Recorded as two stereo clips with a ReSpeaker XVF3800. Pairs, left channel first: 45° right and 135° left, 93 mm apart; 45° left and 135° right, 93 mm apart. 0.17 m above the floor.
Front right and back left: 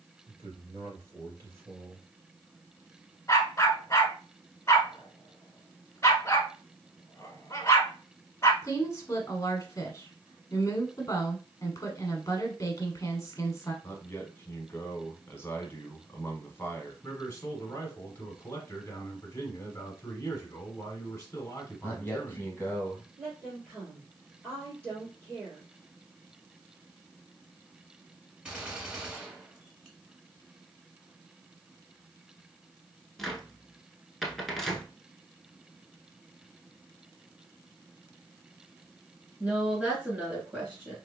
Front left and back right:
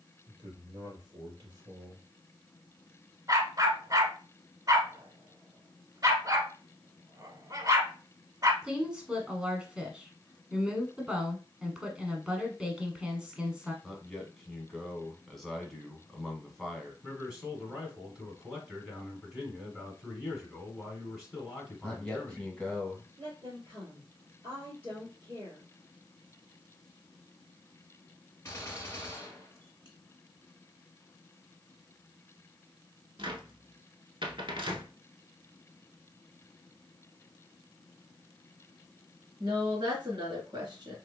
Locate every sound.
0.3 s a man speaking: 170° right, 3 m
3.3 s a dog barking: 95° right, 0.8 m
8.6 s a woman speaking: 60° right, 1.2 m
13.8 s a man speaking: 40° right, 1.1 m
17.0 s a man speaking: 55° right, 1.2 m
21.8 s a man speaking: 20° right, 1.4 m
23.2 s a woman speaking: 165° right, 2.5 m
28.4 s a gunshot: 65° left, 1.3 m
33.2 s a cupboard door: 130° right, 0.7 m
39.4 s a woman speaking: 155° right, 2.5 m